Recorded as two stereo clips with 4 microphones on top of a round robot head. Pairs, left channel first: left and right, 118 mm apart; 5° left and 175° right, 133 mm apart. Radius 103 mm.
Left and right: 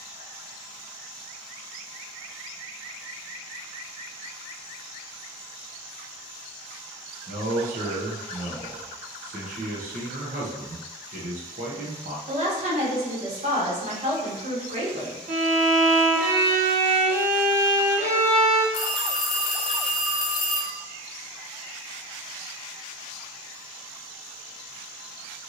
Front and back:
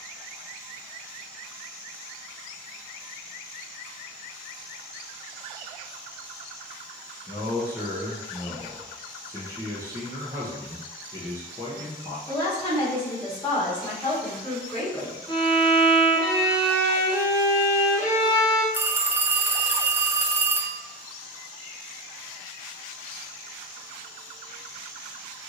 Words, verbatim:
No, sir, no. Since she has seen her husband, it is quite impossible. The last time I visited the spas, my health improved greatly.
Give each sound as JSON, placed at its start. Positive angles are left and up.
{"t": 7.3, "sound": "a man speaking", "azimuth_deg": -105, "distance_m": 1.3}
{"t": 12.3, "sound": "a woman speaking", "azimuth_deg": -75, "distance_m": 2.0}
{"t": 15.3, "sound": "a violin", "azimuth_deg": -95, "distance_m": 1.2}
{"t": 18.7, "sound": "a phone ringing", "azimuth_deg": 110, "distance_m": 0.5}